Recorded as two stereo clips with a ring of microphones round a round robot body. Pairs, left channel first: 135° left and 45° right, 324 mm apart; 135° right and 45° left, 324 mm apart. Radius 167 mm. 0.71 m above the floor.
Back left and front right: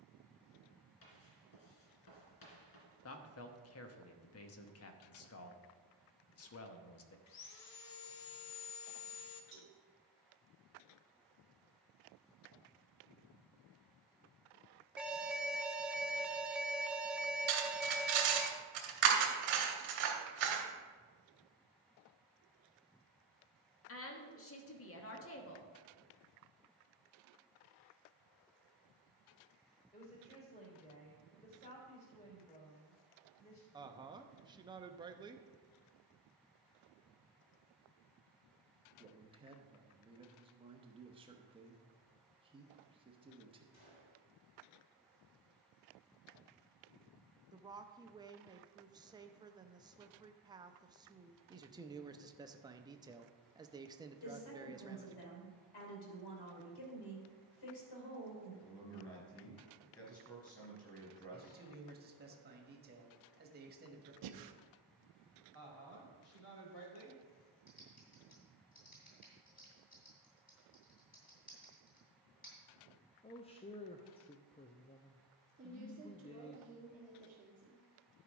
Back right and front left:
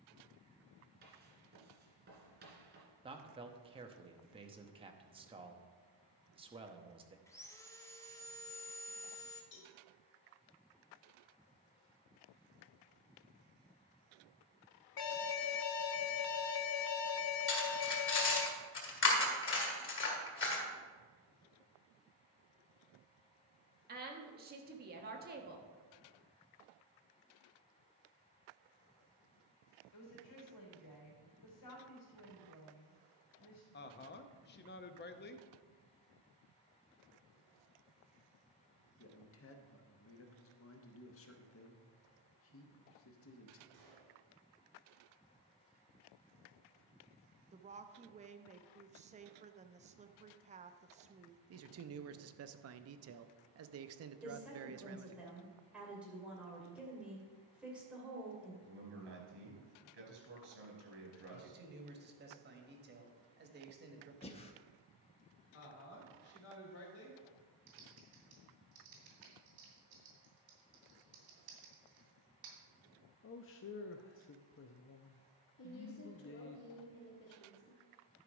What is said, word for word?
Doc felt carefully at the base of the captain's skull. The swelling was the... And she's to be at our table. It was a drizzling day, with a southeast wind blowing. Uh-huh, she nodded brightly. What Ted made up his mind to do a certain thing, he just didn't. The rocky way may prove safer than the slippery path of smooth. These are too numerous to specify in detail, as they extended throughout the various rounds. The second runs of them, added to the one already given me, fixed the hole in... Rule number nineteen, Gettysburg Cemetery address. These are too numerous to specify in detail, as they extended... Uh-huh, she nodded brightly. Oh, sure, said President Lemon. The usage or gain and efficiency.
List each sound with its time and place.
1.0 s writing: 105° left, 2.5 m
3.0 s a man speaking: 115° left, 0.9 m
7.3 s sawing: 145° left, 0.9 m
9.5 s a cowbell: 140° right, 3 m
15.0 s an alarm: 130° right, 0.6 m
17.5 s cutlery clinking: 80° right, 1.7 m
23.9 s a woman speaking: 100° left, 1.4 m
29.9 s a woman speaking: 155° right, 3.5 m
33.7 s a woman speaking: 110° right, 0.6 m
39.0 s a man speaking: 115° right, 1.1 m
43.7 s a gunshot: 75° left, 3.5 m
47.5 s a woman speaking: 15° left, 0.6 m
51.5 s a man speaking: 30° left, 0.6 m
54.2 s a woman speaking: 130° left, 3 m
58.6 s a man speaking: 55° left, 4.5 m
61.3 s a man speaking: straight ahead, 1.5 m
64.2 s breathing: 65° right, 0.7 m
65.5 s a woman speaking: straight behind, 3 m
67.7 s typing on a keyboard: 70° left, 3 m
73.2 s a man speaking: 160° right, 0.5 m
75.6 s a woman speaking: 110° right, 2.0 m